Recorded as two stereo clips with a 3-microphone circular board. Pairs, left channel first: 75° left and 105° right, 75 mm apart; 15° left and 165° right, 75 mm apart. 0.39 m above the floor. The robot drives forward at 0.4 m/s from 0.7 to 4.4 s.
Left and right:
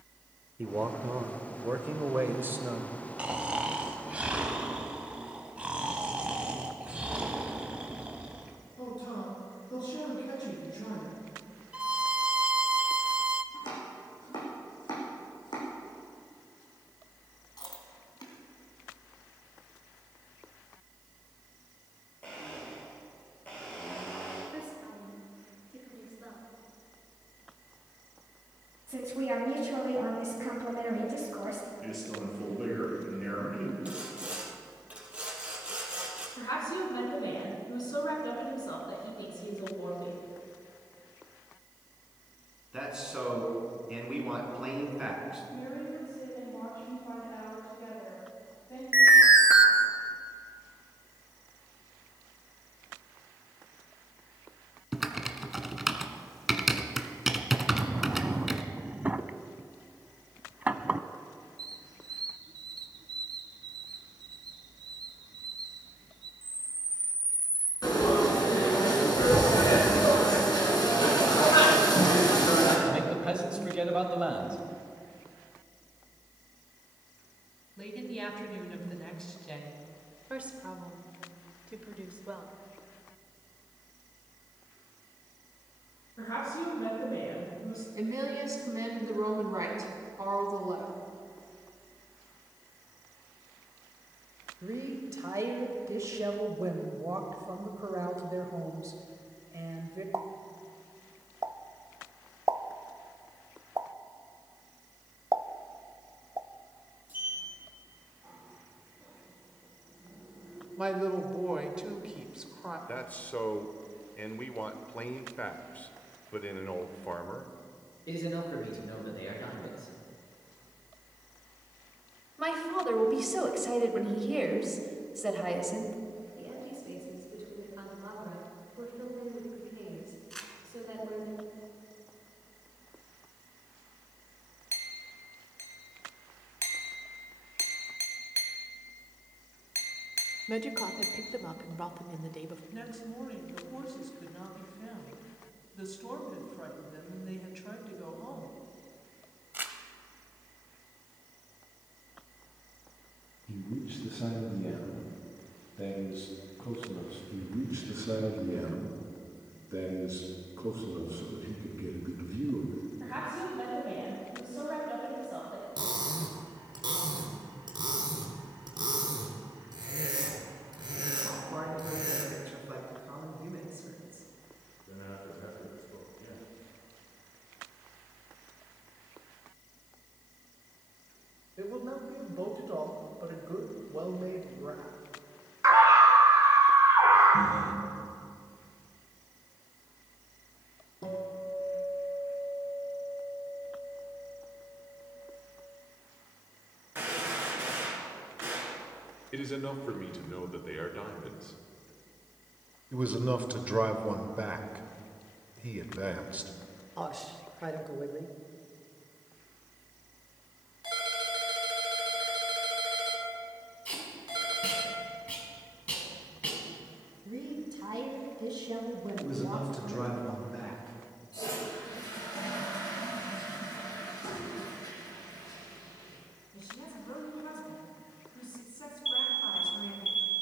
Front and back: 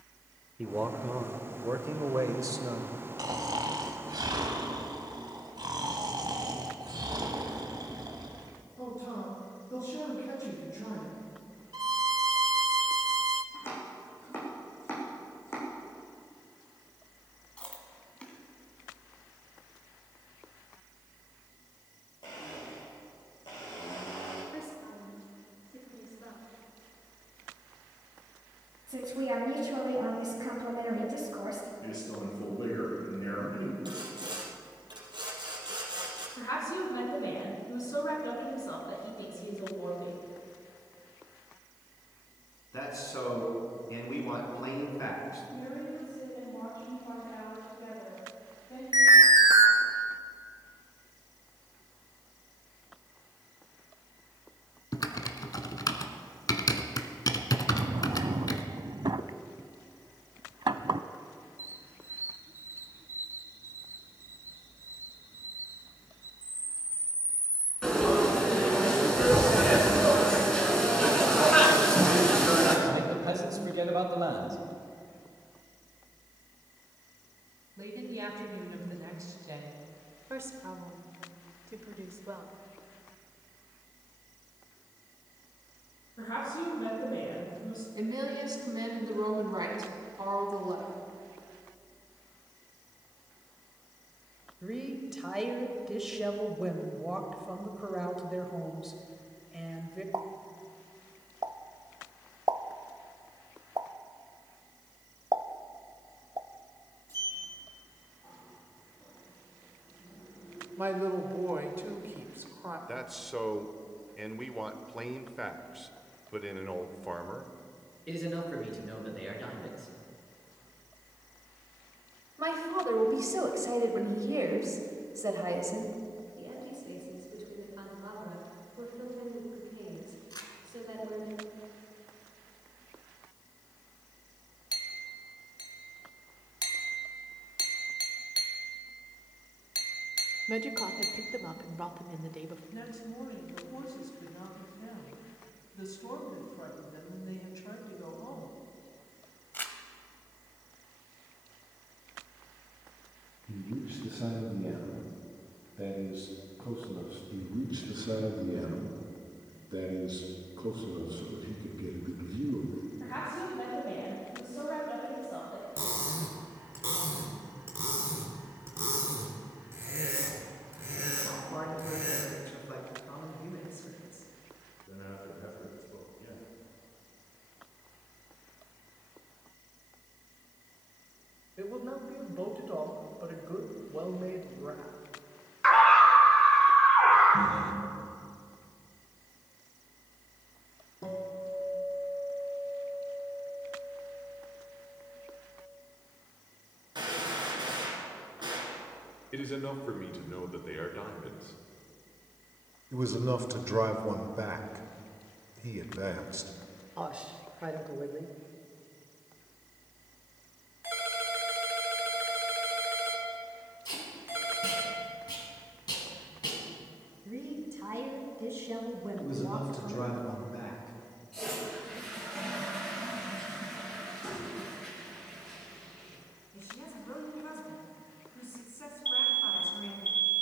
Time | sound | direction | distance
0.6 | a man speaking | 110° right | 0.9 m
3.2 | snoring | 175° right | 1.1 m
8.8 | a man speaking | 60° left | 5 m
11.7 | a violin | 175° right | 0.6 m
13.5 | chopping | 75° left | 5 m
17.6 | chewing | 90° left | 2 m
22.2 | a blender | 5° left | 5.5 m
24.5 | a woman speaking | 35° right | 5 m
28.9 | a woman speaking | 155° right | 2.5 m
31.8 | a man speaking | 15° right | 7.5 m
33.9 | sawing | 175° right | 3 m
36.4 | a woman speaking | 50° left | 4.5 m
42.7 | a man speaking | 25° right | 4 m
45.5 | a woman speaking | 30° left | 3.5 m
48.9 | an alarm | 170° right | 4.5 m
54.9 | typing on a keyboard | 20° right | 1.0 m
57.7 | a drawer | 175° right | 0.5 m
61.6 | a squeak | 110° right | 1.0 m
66.4 | a camera shutter | 20° right | 7 m
67.8 | frying | 95° left | 3 m
72.8 | a man speaking | straight behind | 2 m
77.8 | a woman speaking | 155° left | 2.5 m
80.3 | a woman speaking | 165° right | 1.3 m
86.2 | a woman speaking | 40° left | 6 m
88.0 | a woman speaking | 140° right | 3 m
94.6 | a woman speaking | 80° right | 1.4 m
100.1 | a pop | 145° right | 0.6 m
107.1 | a sliding door | 35° right | 6.5 m
110.8 | a woman speaking | 170° right | 1.3 m
112.9 | a man speaking | 115° left | 0.8 m
118.1 | a man speaking | 105° left | 4.5 m
122.4 | a woman speaking | 170° left | 1.8 m
126.4 | a woman speaking | 140° right | 3.5 m
130.3 | crumpling | 10° right | 1.6 m
134.7 | a clink | 25° left | 1.9 m
140.5 | a woman speaking | 145° left | 0.8 m
142.7 | a woman speaking | 10° right | 2.5 m
149.5 | crumpling | 45° right | 1.1 m
153.5 | a man speaking | 130° left | 1.8 m
157.3 | a man speaking | 155° right | 4 m
163.0 | a woman speaking | 35° right | 3 m
165.8 | cutlery clinking | 105° right | 3 m
171.2 | a man speaking | 45° right | 4 m
174.9 | a man speaking | 55° left | 5 m
181.6 | a man speaking | 105° right | 1.5 m
185.6 | a scream | 65° right | 3 m
191.0 | a guitar | 60° left | 3 m
196.9 | a gunshot | 165° right | 3.5 m
199.3 | a man speaking | 20° left | 1.1 m
202.9 | a man speaking | 160° right | 1.1 m
207.0 | a man speaking | 165° left | 1.0 m
210.8 | a ringtone | 105° right | 1.9 m
213.8 | tape being pulled | 5° left | 3.5 m
217.2 | a woman speaking | 110° right | 2.5 m
219.2 | a man speaking | 10° right | 5.5 m
221.3 | a toilet flushing | 100° left | 7.5 m
226.5 | a woman speaking | 70° left | 4.5 m
229.1 | an alarm | 30° right | 2 m